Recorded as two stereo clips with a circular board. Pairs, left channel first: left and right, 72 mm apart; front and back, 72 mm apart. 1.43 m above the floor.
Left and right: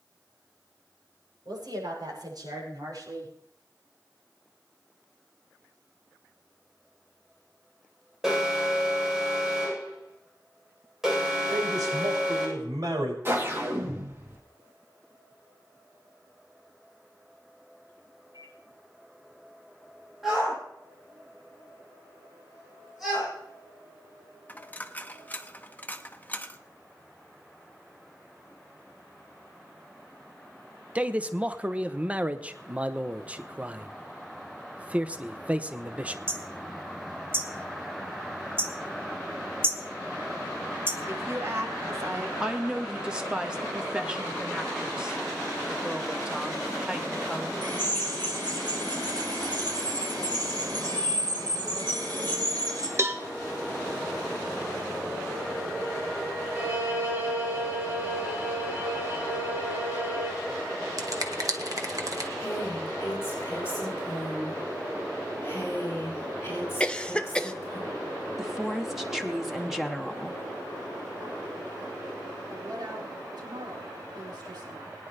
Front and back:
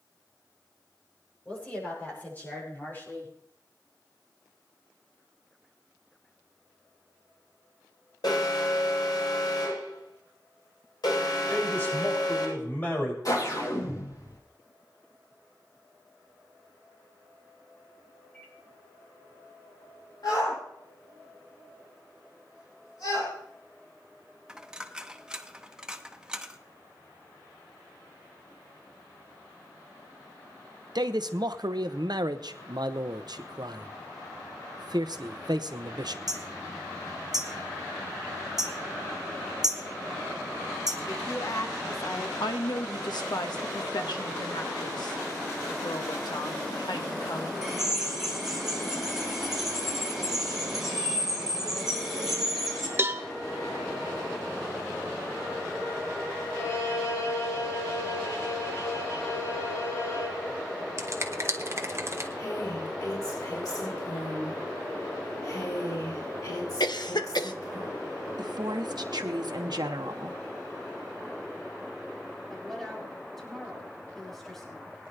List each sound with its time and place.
1.4 s a woman speaking: 70° right, 8 m; by 3.3 s 55° right, 5.5 m
8.2 s an alarm: 5° right, 8.5 m
11.5 s a man speaking: 65° right, 6 m
13.2 s a whoosh: 35° right, 3 m
18.3 s a microwave: 70° right, 6 m
20.2 s a shout: 5° right, 5 m
24.5 s a dropped coin: 115° left, 0.8 m
30.9 s a man speaking: 160° right, 0.7 m
36.3 s hammering: 150° right, 1.1 m
41.1 s a woman speaking: 40° right, 1.5 m
42.4 s a woman speaking: 15° right, 1.5 m
47.6 s a drill: 95° right, 4.5 m
53.0 s a cowbell: 130° right, 1.0 m
56.5 s a violin: 30° right, 3.5 m
61.0 s a finger snap: 130° right, 1.3 m
62.4 s a woman speaking: 30° left, 7 m
66.8 s a cough: 15° left, 1.0 m
68.4 s a woman speaking: 175° right, 1.1 m
72.5 s a woman speaking: 85° right, 4.5 m